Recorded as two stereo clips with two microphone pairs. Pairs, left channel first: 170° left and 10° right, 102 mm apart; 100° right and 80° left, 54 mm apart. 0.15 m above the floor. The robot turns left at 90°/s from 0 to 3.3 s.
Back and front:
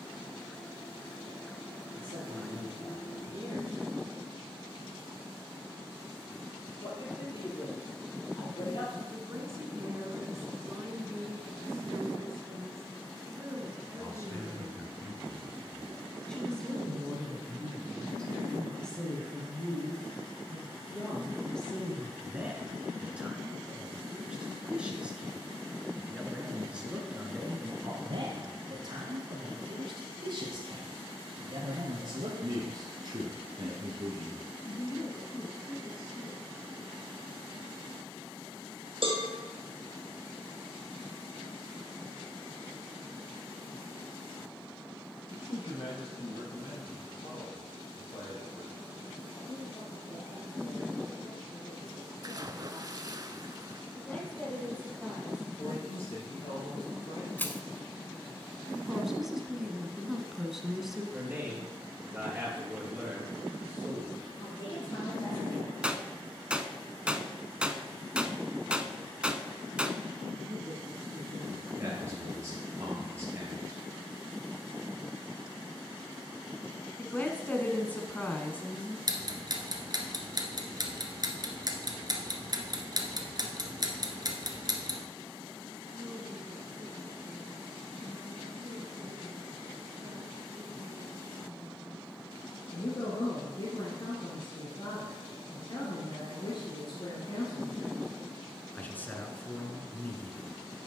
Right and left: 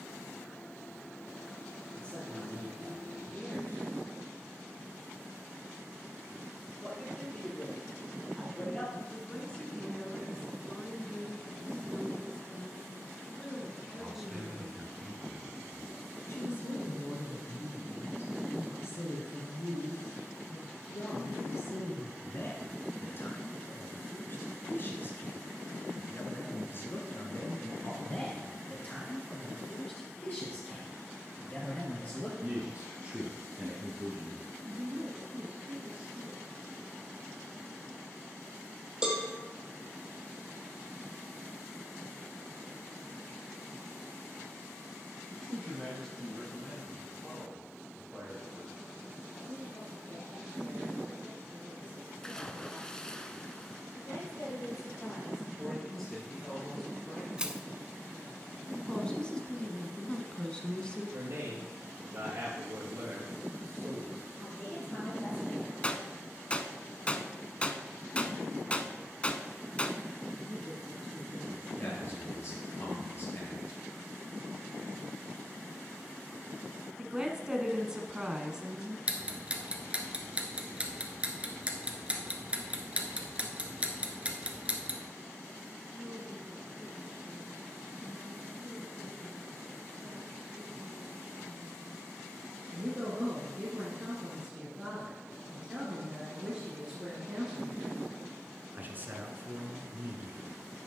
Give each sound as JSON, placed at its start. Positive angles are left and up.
{"t": 1.9, "sound": "a man speaking", "azimuth_deg": -20, "distance_m": 4.0}
{"t": 6.8, "sound": "a man speaking", "azimuth_deg": -170, "distance_m": 4.0}
{"t": 9.0, "sound": "a woman speaking", "azimuth_deg": -45, "distance_m": 1.6}
{"t": 14.0, "sound": "a man speaking", "azimuth_deg": 165, "distance_m": 1.8}
{"t": 16.3, "sound": "a woman speaking", "azimuth_deg": -110, "distance_m": 2.5}
{"t": 22.2, "sound": "a man speaking", "azimuth_deg": -85, "distance_m": 1.9}
{"t": 28.0, "sound": "a man speaking", "azimuth_deg": -45, "distance_m": 3.5}
{"t": 32.4, "sound": "a man speaking", "azimuth_deg": 10, "distance_m": 1.6}
{"t": 34.6, "sound": "a woman speaking", "azimuth_deg": 135, "distance_m": 1.4}
{"t": 39.0, "sound": "a cowbell", "azimuth_deg": 5, "distance_m": 1.9}
{"t": 45.3, "sound": "a man speaking", "azimuth_deg": 180, "distance_m": 4.5}
{"t": 49.3, "sound": "a woman speaking", "azimuth_deg": -145, "distance_m": 4.0}
{"t": 52.2, "sound": "a splash", "azimuth_deg": -30, "distance_m": 0.5}
{"t": 53.9, "sound": "a woman speaking", "azimuth_deg": -115, "distance_m": 3.5}
{"t": 55.6, "sound": "a man speaking", "azimuth_deg": 175, "distance_m": 2.5}
{"t": 57.4, "sound": "crushing", "azimuth_deg": 125, "distance_m": 0.6}
{"t": 58.9, "sound": "a woman speaking", "azimuth_deg": -90, "distance_m": 1.0}
{"t": 61.1, "sound": "a man speaking", "azimuth_deg": 65, "distance_m": 2.5}
{"t": 64.4, "sound": "a woman speaking", "azimuth_deg": -150, "distance_m": 3.0}
{"t": 65.8, "sound": "a gunshot", "azimuth_deg": -75, "distance_m": 0.6}
{"t": 70.3, "sound": "a woman speaking", "azimuth_deg": -30, "distance_m": 1.8}
{"t": 71.8, "sound": "a man speaking", "azimuth_deg": -70, "distance_m": 3.0}
{"t": 77.0, "sound": "a woman speaking", "azimuth_deg": 135, "distance_m": 1.0}
{"t": 79.1, "sound": "ticking", "azimuth_deg": 20, "distance_m": 1.2}
{"t": 85.9, "sound": "a woman speaking", "azimuth_deg": 30, "distance_m": 1.8}
{"t": 92.7, "sound": "a woman speaking", "azimuth_deg": 150, "distance_m": 2.5}
{"t": 98.8, "sound": "a man speaking", "azimuth_deg": 105, "distance_m": 1.3}